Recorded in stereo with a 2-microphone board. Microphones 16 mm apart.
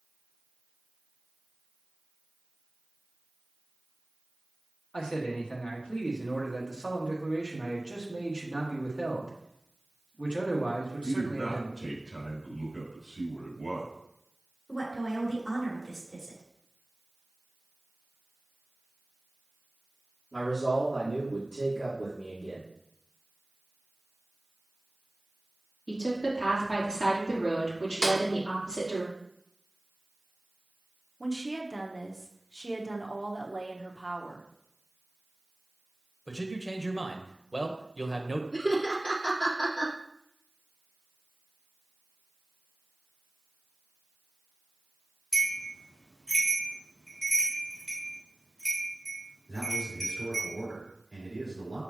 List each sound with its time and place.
4.9 s a man speaking: 70° left (ahead or behind), 1.5 m
11.0 s a man speaking: 50° left (ahead or behind), 3 m
14.7 s a woman speaking: 50° left (ahead or behind), 3.5 m
20.3 s a man speaking: 65° left (ahead or behind), 3.5 m
25.9 s a woman speaking: 50° left (ahead or behind), 3 m
28.0 s a snare drum: 40° left (ahead or behind), 1.4 m
31.2 s a woman speaking: 20° right (ahead or behind), 0.8 m
36.3 s a man speaking: 20° left (ahead or behind), 1.0 m
38.5 s laughter: 40° left (ahead or behind), 2.0 m
45.3 s a bell: 50° left (ahead or behind), 3 m
49.5 s a man speaking: 55° left (ahead or behind), 3.5 m